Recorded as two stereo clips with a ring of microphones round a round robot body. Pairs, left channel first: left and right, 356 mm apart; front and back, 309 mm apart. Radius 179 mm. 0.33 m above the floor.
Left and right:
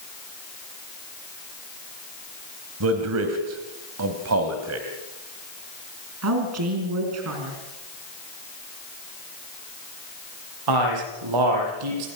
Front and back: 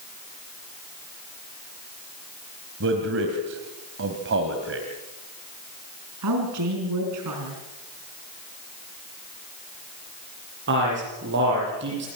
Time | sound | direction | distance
2.8 | a man speaking | 130° right | 2.5 m
6.2 | a woman speaking | 135° right | 4 m
10.7 | a man speaking | 120° right | 10 m